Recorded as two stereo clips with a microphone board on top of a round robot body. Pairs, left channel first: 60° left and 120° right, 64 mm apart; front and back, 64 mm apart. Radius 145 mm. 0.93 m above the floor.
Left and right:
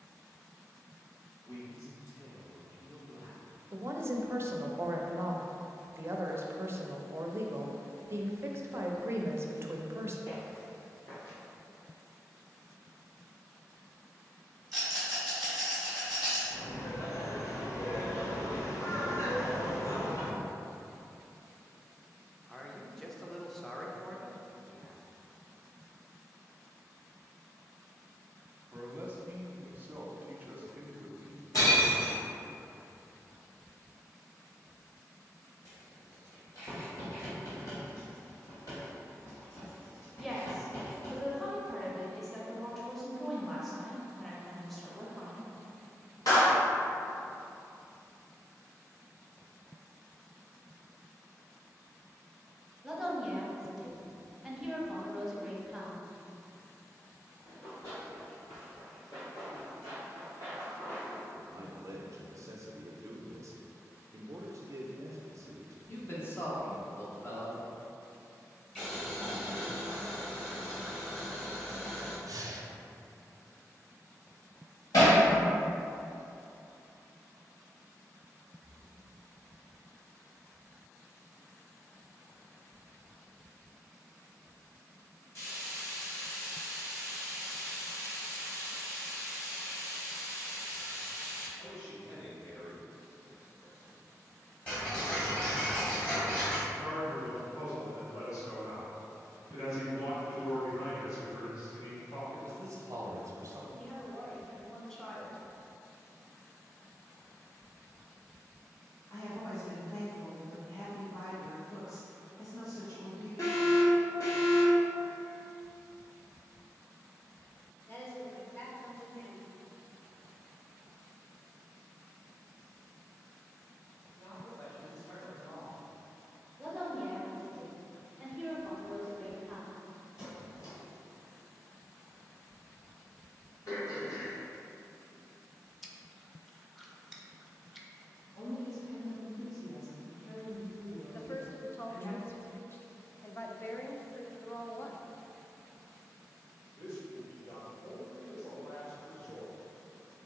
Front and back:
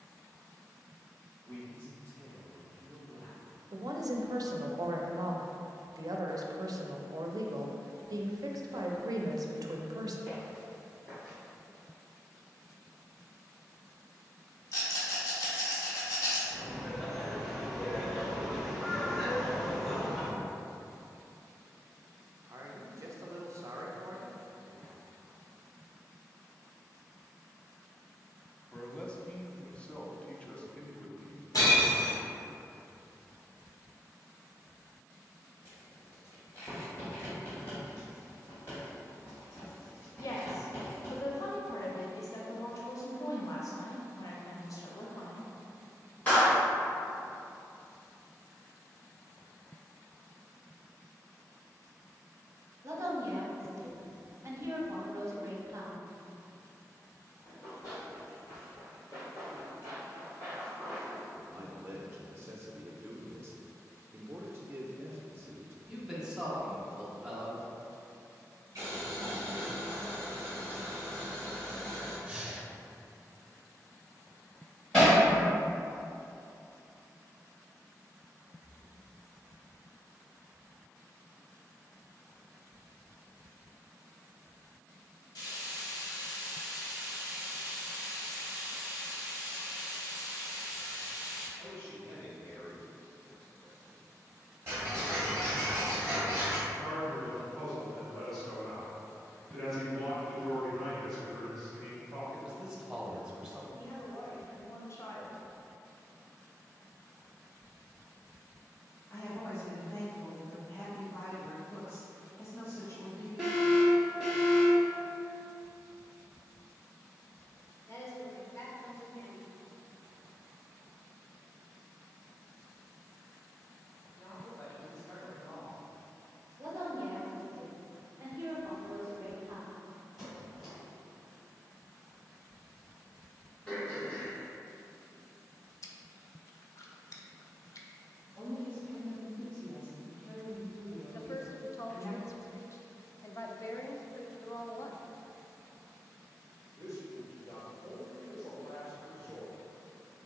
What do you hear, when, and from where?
1.4 s a man speaking: 60° left, 1.8 m
3.7 s a woman speaking: 165° right, 0.5 m
10.3 s footsteps: 30° left, 0.9 m; by 11.4 s 95° left, 1.2 m
14.7 s a rattle: 30° right, 0.5 m
16.5 s laughter: 90° left, 1.1 m
22.5 s a man speaking: 145° left, 0.6 m
28.7 s a man speaking: 70° right, 0.8 m
31.5 s breaking glass: 30° left, 1.3 m
35.6 s a rattle: 60° left, 0.8 m
40.2 s a woman speaking: 30° right, 0.6 m
46.3 s a clap: 65° left, 1.6 m
52.8 s a woman speaking: 155° left, 1.0 m
57.5 s running footsteps: 35° left, 2.0 m; by 61.2 s 175° left, 0.9 m
61.4 s a man speaking: 130° right, 0.6 m
65.9 s a man speaking: 100° left, 1.2 m
68.8 s boiling: 135° left, 1.2 m
72.3 s breathing: 110° right, 0.7 m
74.9 s hammering: 80° left, 1.3 m
78.6 s a splash: 20° right, 0.8 m
85.3 s frying: 20° left, 1.4 m
91.6 s a man speaking: 55° left, 1.9 m
94.7 s ticking: 125° left, 1.7 m
96.7 s a man speaking: 85° left, 1.7 m
102.3 s a man speaking: 110° right, 0.8 m
103.7 s a woman speaking: 15° right, 1.2 m
109.1 s a woman speaking: 50° left, 1.0 m
113.4 s an alarm: 100° left, 1.2 m
117.9 s a woman speaking: 20° left, 1.2 m
124.2 s a man speaking: 50° left, 1.7 m
126.6 s a woman speaking: 150° left, 0.9 m
130.2 s a squeak: 90° left, 2.0 m
133.7 s throat clearing: 70° left, 1.5 m
135.8 s chewing: 30° right, 0.6 m
138.3 s a woman speaking: 70° left, 1.1 m
141.1 s a woman speaking: 20° left, 0.5 m
146.8 s a man speaking: 20° left, 1.7 m